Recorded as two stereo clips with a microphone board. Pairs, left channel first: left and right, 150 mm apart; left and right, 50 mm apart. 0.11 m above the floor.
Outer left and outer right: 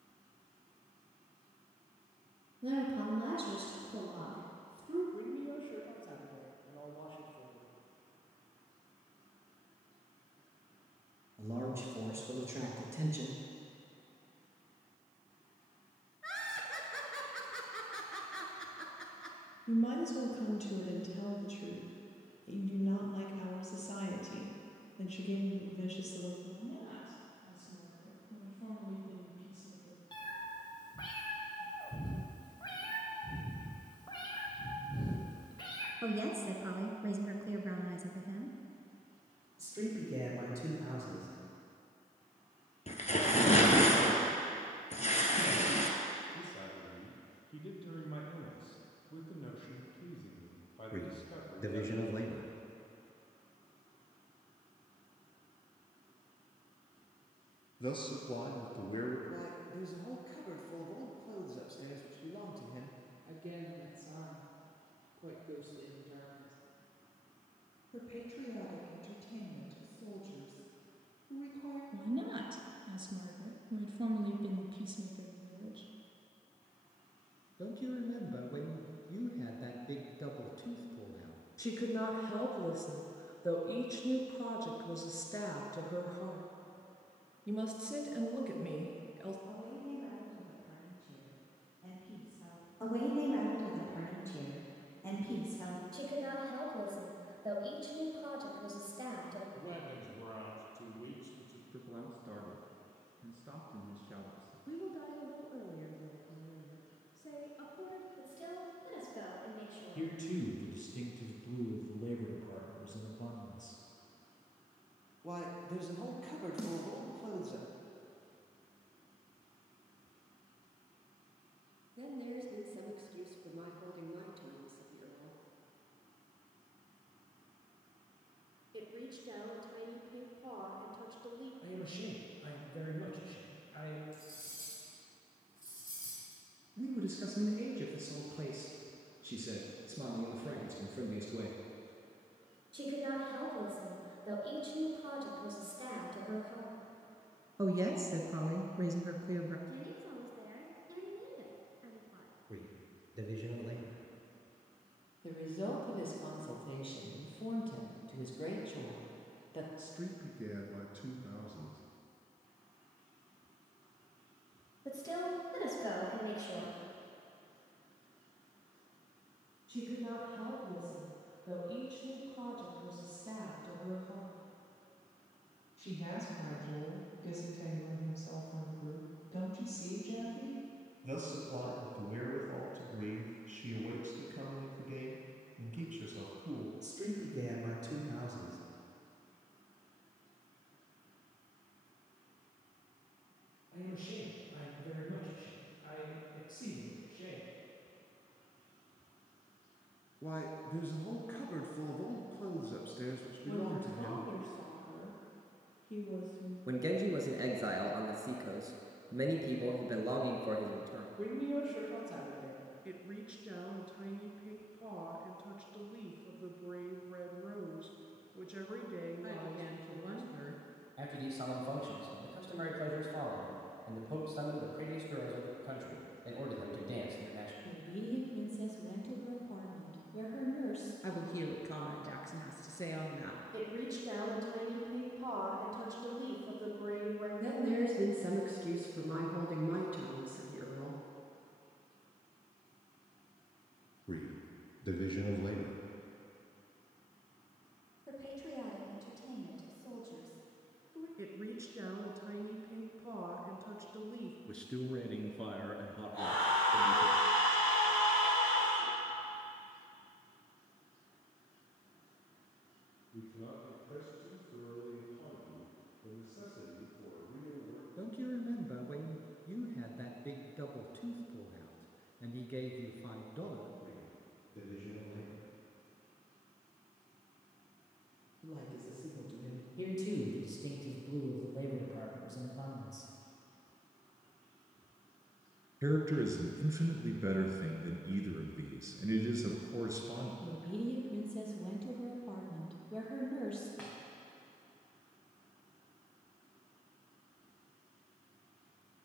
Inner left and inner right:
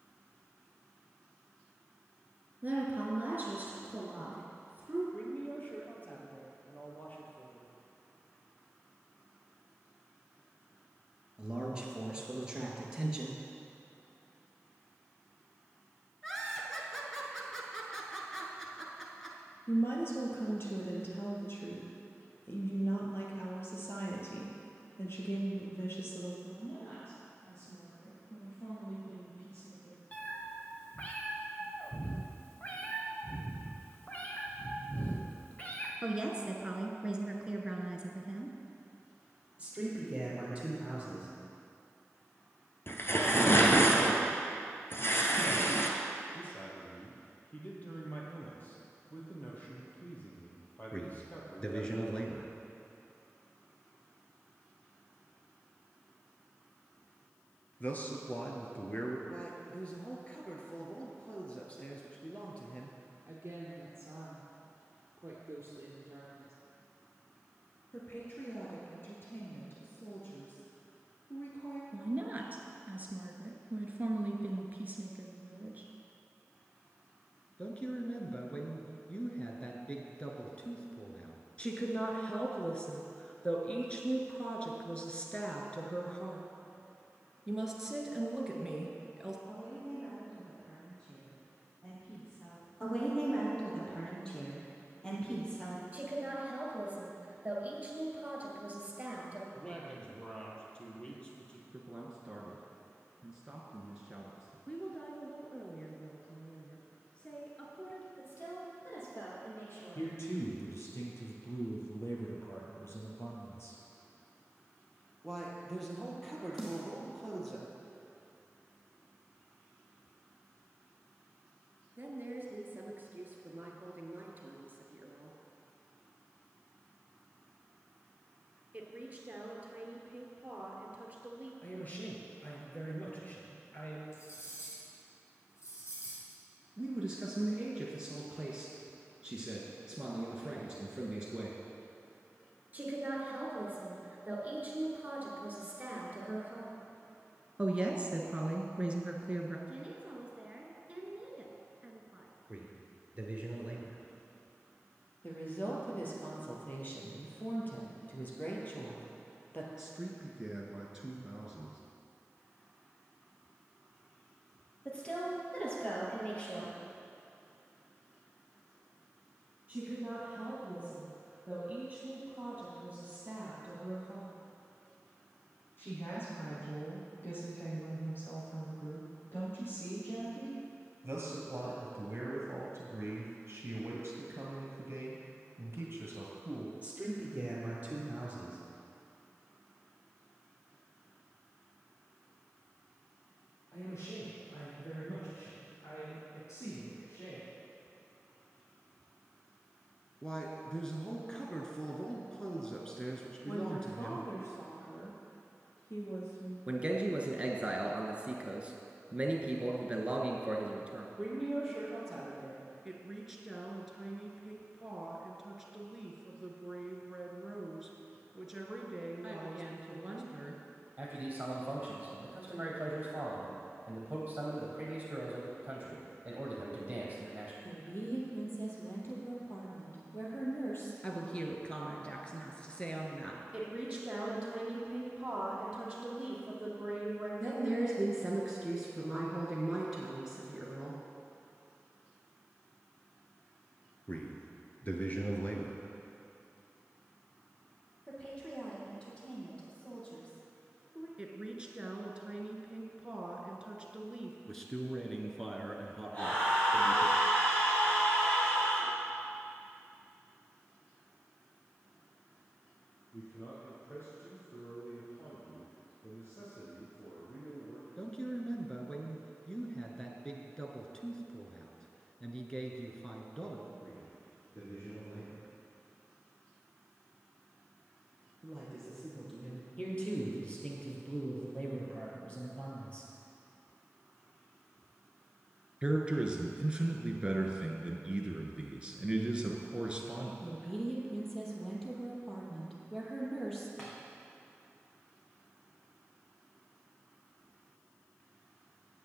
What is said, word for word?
Thereupon Lazarus took the rod, threw Bring me your shirt outside of there, and I'll wash it for you. A large force will attract attention. You might as well come to it and tell the truth, that you do not like our society, and she gave you a vicious little not, I snorted, who had formerly been peacemaker. Oh yes, said Polly, raising her clear brown eyes up at him. The street began by two houses. This afternoon, we did during my illness, with the notion of pleasing you by the discovery division of labor. Thus supplied with the wherewithal. Why, there was a whole cupboard full of old clothes upstairs which belonged to him. Again, that sound quite ghostly in the darkness. Her patriotic entertainment of soldiers who required. Why not? Asked Margaret, who had formerly been a peacemaker in the village. Don't you remember when you had that big double tooth pulled out? She could not help listen, though each new project was a stab to her heart. You must sit and look at me, else. Away they ran to the parlour chair, and peace out. She could not help listen, though each new project was a stab to her heart. Wagons were out for two weeks. Triple M started and stopped in his shouts. We will dine a little earlier, little earlier. Say a quarter, but still, let us go and make sure. Here too, the distinctive blue of the labor department was in abundance. Why, there's an whole cupboard full of old clothes up. Then there's been some excuse for my holding my tongue, said the Earl. It reached out a tiny pink paw and touched the leaf. I am ashamed. I am very much ashamed. I am. We were discussing the age of this old place, she said, smiling in the frankest and friendliest way. She could not help listening, though each new project was a stab to her heart. Oh yes, said Polly, raising her clear brow. Jenny's almost there, and you need it, I replied. Three. Division of labor. The result of his consultation informed him, to his great joy, that the street began by two houses. But still, let us go and make sure. She could not help listen, though each new project was a stab to her heart. She has cried Joel, disentangling himself from the group. Don't you see, Jackie? Thus supplied with the wherewithal to breathe, she awaits the coming of the day and keeps herself cool. The street began by two houses. I am ashamed. I am very much ashamed. I am exceedingly ashamed. Why, there's a whole cupboard full of old clothes upstairs which belong to him. He was... When Genji was in exile on the seacoast, many people had been longing for his return. Bring me your shirt outside of there. It reached down a tiny pink paw and touched a leaf of the brave red rose, which every day I began to wonder. After these solemn functions, the customary pleasures followed, and the Pope summoned the prettiest girls of the country and ordered them to dance in the national. The obedient princess went to her apartment, where her nurse... I will hear what Comrade Jackson has to say on that. It reached down a tiny pink paw and touched a leaf of the brave red rose. Then there's been some excuse for my holding my tongue, said the Earl. Three. Division of labor. For patriotic entertainment of soldiers. It reached down a tiny pink paw and touched a leaf. Was still raining fire and hot water. We cannot have pressed too thoroughly upon you the necessity for a real work. Don't you remember when you had that big double tooth pulled out and he gave you five dollars? Division of labor. Light is a signal to him. Here too, the distinctive blue of the labor department was in abundance. Character is an infinitely better thing than either of these, and it is of correspondence. The obedient princess went to her apartment, where her nurse...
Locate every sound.
2.6 s a woman speaking: 35° right (ahead or behind), 3.5 m
5.1 s a woman speaking: 35° left (ahead or behind), 2 m
11.4 s a man speaking: 20° right (ahead or behind), 1.9 m
16.2 s laughter: 5° left (ahead or behind), 1.1 m
19.7 s a woman speaking: 50° left (ahead or behind), 2.5 m
26.4 s a woman speaking: 40° left (ahead or behind), 3.5 m
30.1 s a cat meowing: 30° left (ahead or behind), 1.8 m
36.0 s a woman speaking: 20° right (ahead or behind), 1.1 m
39.6 s a man speaking: 25° right (ahead or behind), 4 m
42.9 s tearing paper: 50° left (ahead or behind), 1.1 m
46.3 s a man speaking: 40° left (ahead or behind), 2.5 m
50.9 s a man speaking: 20° left (ahead or behind), 1.2 m
57.8 s a man speaking: 35° left (ahead or behind), 1.4 m
59.3 s a man speaking: 25° left (ahead or behind), 1.5 m
63.3 s a woman speaking: 45° right (ahead or behind), 1.7 m
67.9 s a woman speaking: 45° left (ahead or behind), 1.8 m
71.9 s a woman speaking: 35° right (ahead or behind), 1.3 m
77.6 s a man speaking: 25° left (ahead or behind), 1.3 m
81.6 s a woman speaking: 20° left (ahead or behind), 1.3 m
87.5 s a woman speaking: 5° right (ahead or behind), 1.6 m
89.5 s a woman speaking: 20° left (ahead or behind), 4 m
92.8 s a woman speaking: 15° left (ahead or behind), 3.5 m
95.9 s a woman speaking: 25° right (ahead or behind), 2 m
99.5 s a man speaking: 20° left (ahead or behind), 2 m
101.7 s a man speaking: 10° right (ahead or behind), 1.3 m
104.7 s a woman speaking: 25° left (ahead or behind), 1.2 m
108.2 s a woman speaking: 55° left (ahead or behind), 4 m
110.0 s a man speaking: 60° left (ahead or behind), 2.5 m
115.2 s a man speaking: centre (ahead or behind), 2.5 m
116.6 s a snare drum: 5° right (ahead or behind), 2 m
122.0 s a woman speaking: 40° right (ahead or behind), 1.4 m
128.7 s a woman speaking: 30° right (ahead or behind), 1.7 m
131.6 s a man speaking: 35° left (ahead or behind), 2.5 m
134.1 s cutlery clinking: 65° left (ahead or behind), 2.5 m
136.8 s a man speaking: 20° right (ahead or behind), 1.5 m
142.7 s a woman speaking: 35° right (ahead or behind), 2.0 m
147.6 s a woman speaking: 25° right (ahead or behind), 1.1 m
149.7 s a woman speaking: 25° right (ahead or behind), 1.4 m
152.5 s a man speaking: 30° right (ahead or behind), 1.9 m
155.2 s a woman speaking: 35° left (ahead or behind), 2 m
159.8 s a man speaking: 10° right (ahead or behind), 1.3 m
164.8 s a woman speaking: 25° left (ahead or behind), 3 m
169.7 s a woman speaking: 25° right (ahead or behind), 2.5 m
175.8 s a woman speaking: 45° left (ahead or behind), 4.5 m
181.0 s a man speaking: 50° right (ahead or behind), 1.8 m
186.8 s a man speaking: 25° right (ahead or behind), 3 m
193.7 s a man speaking: 65° left (ahead or behind), 3.5 m
200.2 s a man speaking: 15° left (ahead or behind), 1.1 m
203.4 s a woman speaking: 60° left (ahead or behind), 2.5 m
206.7 s a man speaking: 25° right (ahead or behind), 1.1 m
211.2 s a woman speaking: 5° right (ahead or behind), 3.5 m
212.8 s a woman speaking: 10° right (ahead or behind), 1.5 m
219.2 s a woman speaking: 20° right (ahead or behind), 1.1 m
221.0 s a man speaking: 30° right (ahead or behind), 3.5 m
227.6 s a woman speaking: 50° left (ahead or behind), 2.5 m
231.0 s a woman speaking: 20° left (ahead or behind), 1.5 m
233.5 s a woman speaking: 25° right (ahead or behind), 3 m
237.4 s a woman speaking: 10° right (ahead or behind), 1.6 m
244.1 s a man speaking: 35° left (ahead or behind), 1.5 m
248.1 s a woman speaking: 25° left (ahead or behind), 3 m
251.2 s a woman speaking: 20° right (ahead or behind), 1.1 m
254.5 s a man speaking: 5° left (ahead or behind), 1.1 m
256.1 s a scream: 30° left (ahead or behind), 3.5 m
263.1 s a man speaking: 50° left (ahead or behind), 3 m
268.0 s a man speaking: 15° left (ahead or behind), 1.1 m
273.8 s a man speaking: 45° left (ahead or behind), 3.5 m
278.4 s a man speaking: 5° left (ahead or behind), 2.5 m
279.8 s a man speaking: 20° left (ahead or behind), 2.5 m
285.8 s a man speaking: 20° right (ahead or behind), 1.1 m
290.4 s a woman speaking: 5° left (ahead or behind), 2.5 m
293.8 s tapping: 10° left (ahead or behind), 3.5 m